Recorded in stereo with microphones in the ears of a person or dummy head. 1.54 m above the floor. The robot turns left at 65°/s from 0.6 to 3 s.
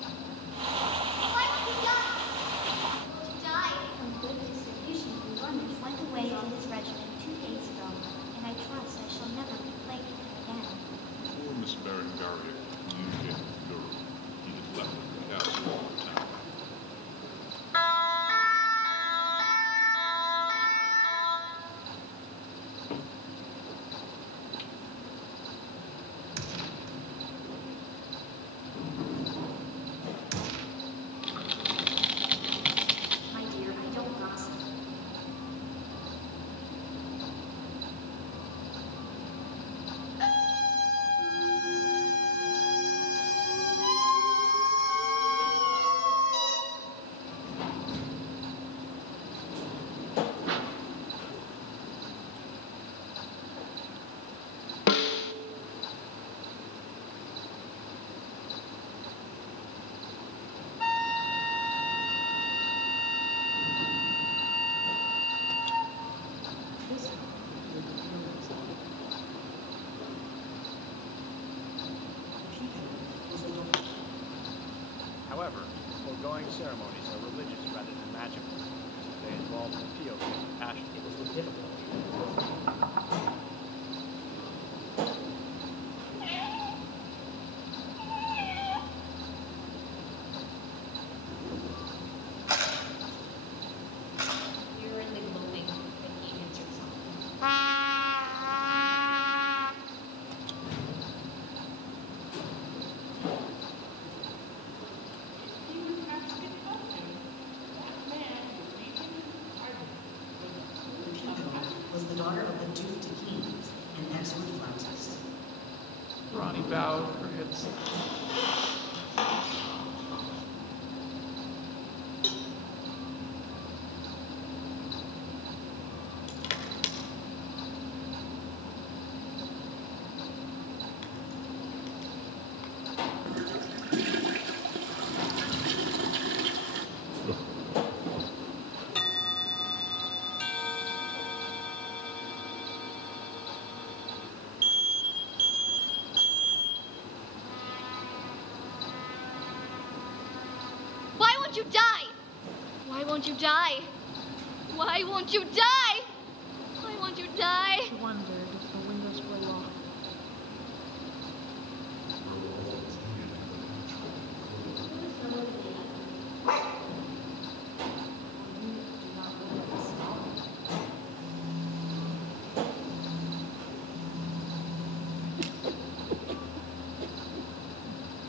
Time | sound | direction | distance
1.3 | a shout | 15° right (ahead or behind) | 7 m
4.0 | a woman speaking | 25° left (ahead or behind) | 6.5 m
5.7 | a woman speaking | 5° right (ahead or behind) | 4.5 m
11.2 | a man speaking | 40° left (ahead or behind) | 2.5 m
15.4 | dishes clattering | 70° left (ahead or behind) | 1.5 m
17.7 | a siren | 15° left (ahead or behind) | 3.5 m
22.9 | a cupboard door | 40° left (ahead or behind) | 0.5 m
26.4 | a gunshot | 85° right | 1.1 m
31.2 | typing on a keyboard | 5° right (ahead or behind) | 1.6 m
33.3 | a woman speaking | 60° right (ahead or behind) | 4.5 m
40.2 | a scream | 65° left (ahead or behind) | 3.5 m
50.4 | a whoosh | 65° right (ahead or behind) | 1.9 m
54.9 | a snare drum | 60° left (ahead or behind) | 0.8 m
60.8 | a flute | 5° left (ahead or behind) | 2.5 m
66.8 | a woman speaking | 55° right (ahead or behind) | 2.5 m
72.4 | a man speaking | 35° right (ahead or behind) | 3.5 m
73.7 | a pop | 45° left (ahead or behind) | 0.9 m
75.3 | a man speaking | 10° left (ahead or behind) | 1.0 m
80.9 | a man speaking | 15° left (ahead or behind) | 6 m
82.4 | knocking | 50° right (ahead or behind) | 0.9 m
86.2 | a squeak | 5° left (ahead or behind) | 0.8 m
91.3 | a camera shutter | 15° right (ahead or behind) | 5.5 m
94.7 | a woman speaking | 35° left (ahead or behind) | 6 m
97.4 | a trumpet | 80° left | 1.0 m
105.4 | a woman speaking | 35° right (ahead or behind) | 4 m
111.0 | a man speaking | 80° left | 6.5 m
116.3 | a woman speaking | centre (ahead or behind) | 2.5 m
117.8 | a squeak | 35° left (ahead or behind) | 1.5 m
122.2 | a cowbell | 10° left (ahead or behind) | 0.9 m
126.3 | crushing | 40° left (ahead or behind) | 3 m
133.3 | a toilet flushing | 50° right (ahead or behind) | 0.8 m
137.2 | laughter | 30° right (ahead or behind) | 0.7 m
138.9 | a bell | 5° left (ahead or behind) | 0.5 m
144.6 | an alarm | 80° right | 2 m
147.4 | a trumpet | 75° left (ahead or behind) | 7.5 m
151.2 | a shout | centre (ahead or behind) | 0.7 m
157.8 | a woman speaking | 60° right (ahead or behind) | 0.8 m
162.1 | a man speaking | 80° right | 6.5 m
164.9 | a woman speaking | 25° left (ahead or behind) | 8 m
166.4 | a dog barking | 50° left (ahead or behind) | 2.5 m
168.4 | a woman speaking | 25° right (ahead or behind) | 4 m
171.0 | a phone buzzing | 85° right | 4.5 m
175.4 | a whoosh | 40° right (ahead or behind) | 0.7 m